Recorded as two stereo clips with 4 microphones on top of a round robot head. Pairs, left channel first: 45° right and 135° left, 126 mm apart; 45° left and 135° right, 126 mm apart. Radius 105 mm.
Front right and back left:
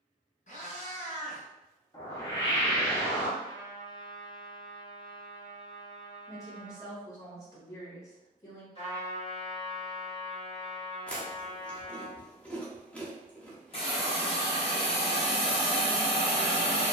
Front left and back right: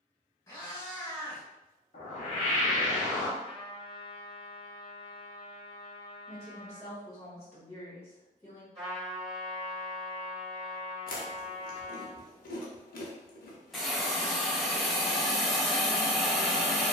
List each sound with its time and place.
0.5 s a cat meowing: 25° right, 1.5 m
1.9 s a whoosh: 20° left, 0.6 m
3.4 s a trumpet: straight ahead, 0.7 m
6.3 s a woman speaking: 5° right, 1.3 m
8.8 s a trumpet: 40° right, 1.7 m
11.1 s chewing: 35° left, 0.5 m
13.7 s a hiss: 45° right, 0.7 m